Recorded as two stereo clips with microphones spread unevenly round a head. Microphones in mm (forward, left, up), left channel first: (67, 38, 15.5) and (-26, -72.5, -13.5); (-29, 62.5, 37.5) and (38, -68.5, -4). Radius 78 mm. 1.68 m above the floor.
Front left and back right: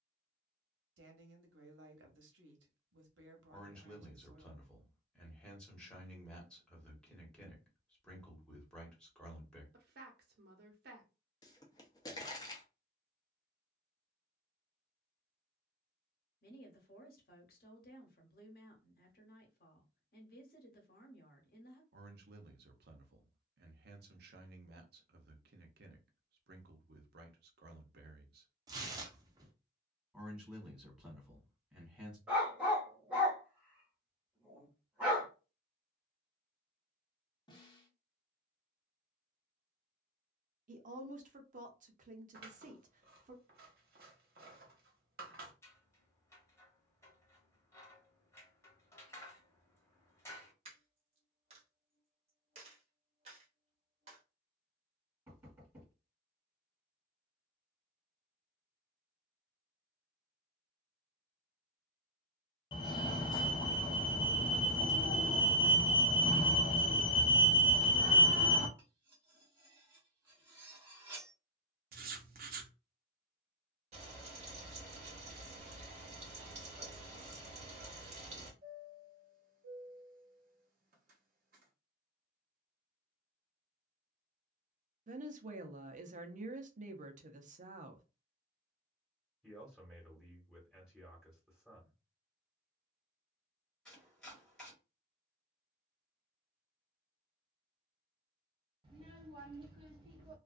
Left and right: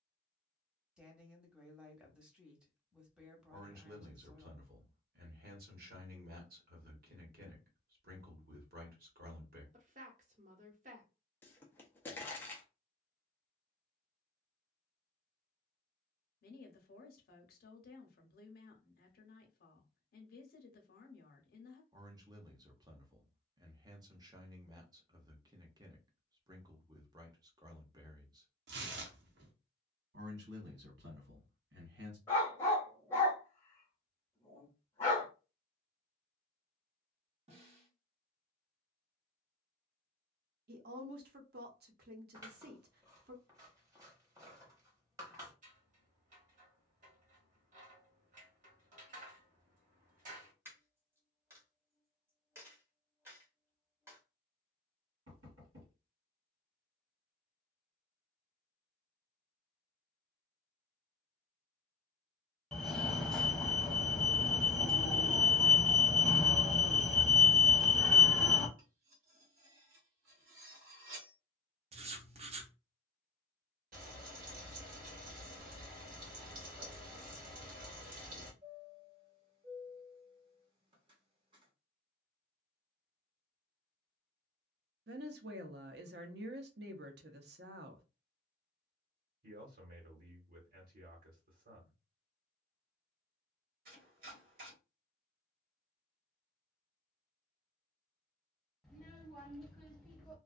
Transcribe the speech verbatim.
standing in the gray light of the street with bare broad Orange lilies are plentiful, and handsome shining mats of the kinnikinick sprinkled with bright scarlet berries. Facts, mother, facts. Many of the forest folk stole down from Blue Mountain after nightfall and visited the farmyard in the... Orange lilies are plentiful, and handsome shining mats of the kinnikinick sprinkled with bright scarlet berries. Orange lilies are plentiful, and handsome... He almost forgot to cling to the seat, for... Venezuela is our nearest neighbor to the south. He also made a league with Antiochus the Sun. No one, because people...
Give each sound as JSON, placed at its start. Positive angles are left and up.
{"t": 1.0, "sound": "a woman speaking", "azimuth_deg": -150, "distance_m": 0.8}
{"t": 3.5, "sound": "a man speaking", "azimuth_deg": -30, "distance_m": 1.3}
{"t": 9.7, "sound": "a woman speaking", "azimuth_deg": -115, "distance_m": 0.9}
{"t": 11.4, "sound": "a pop", "azimuth_deg": 70, "distance_m": 0.6}
{"t": 16.4, "sound": "a woman speaking", "azimuth_deg": 85, "distance_m": 0.8}
{"t": 21.9, "sound": "a man speaking", "azimuth_deg": -135, "distance_m": 0.7}
{"t": 28.7, "sound": "tearing paper", "azimuth_deg": -65, "distance_m": 0.7}
{"t": 30.1, "sound": "a man speaking", "azimuth_deg": -45, "distance_m": 1.6}
{"t": 32.3, "sound": "a dog barking", "azimuth_deg": 135, "distance_m": 1.2}
{"t": 37.5, "sound": "a snare drum", "azimuth_deg": -10, "distance_m": 1.0}
{"t": 40.7, "sound": "a woman speaking", "azimuth_deg": -90, "distance_m": 0.8}
{"t": 42.3, "sound": "scissors", "azimuth_deg": -140, "distance_m": 1.0}
{"t": 45.6, "sound": "scissors", "azimuth_deg": -25, "distance_m": 1.3}
{"t": 50.6, "sound": "a dropped coin", "azimuth_deg": -155, "distance_m": 1.0}
{"t": 55.3, "sound": "knocking", "azimuth_deg": -50, "distance_m": 1.7}
{"t": 62.7, "sound": "a fire alarm", "azimuth_deg": 5, "distance_m": 0.6}
{"t": 68.8, "sound": "cutlery clinking", "azimuth_deg": -50, "distance_m": 1.5}
{"t": 71.9, "sound": "writing", "azimuth_deg": -110, "distance_m": 0.6}
{"t": 73.9, "sound": "frying", "azimuth_deg": -95, "distance_m": 1.2}
{"t": 78.6, "sound": "a chime", "azimuth_deg": -130, "distance_m": 0.9}
{"t": 85.1, "sound": "a woman speaking", "azimuth_deg": -90, "distance_m": 0.6}
{"t": 89.4, "sound": "a man speaking", "azimuth_deg": -40, "distance_m": 1.2}
{"t": 93.8, "sound": "chopping", "azimuth_deg": -30, "distance_m": 1.4}
{"t": 98.8, "sound": "a child speaking", "azimuth_deg": 175, "distance_m": 0.9}